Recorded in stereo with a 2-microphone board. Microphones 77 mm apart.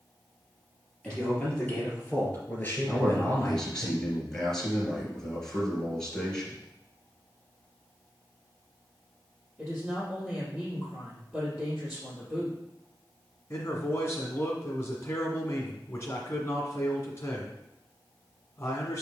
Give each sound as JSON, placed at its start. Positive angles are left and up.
{"t": 1.0, "sound": "a man speaking", "side_deg": 15, "distance_m": 3.5}
{"t": 2.9, "sound": "a man speaking", "side_deg": 10, "distance_m": 3.0}
{"t": 9.6, "sound": "a woman speaking", "side_deg": -5, "distance_m": 3.5}
{"t": 13.5, "sound": "a man speaking", "side_deg": 35, "distance_m": 1.4}